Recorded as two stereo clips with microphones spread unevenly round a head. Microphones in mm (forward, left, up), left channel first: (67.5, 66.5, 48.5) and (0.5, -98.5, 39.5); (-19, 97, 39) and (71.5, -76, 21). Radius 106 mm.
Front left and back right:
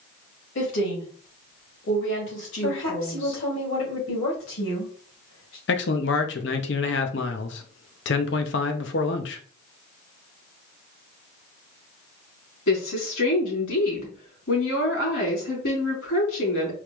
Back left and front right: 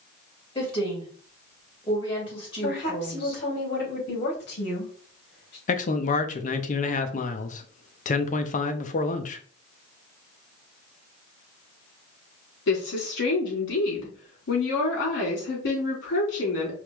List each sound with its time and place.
0.6 s a woman speaking: 55° left, 3 m
2.6 s a woman speaking: 85° left, 3 m
5.7 s a man speaking: 80° left, 0.7 m
12.7 s a woman speaking: 90° left, 3 m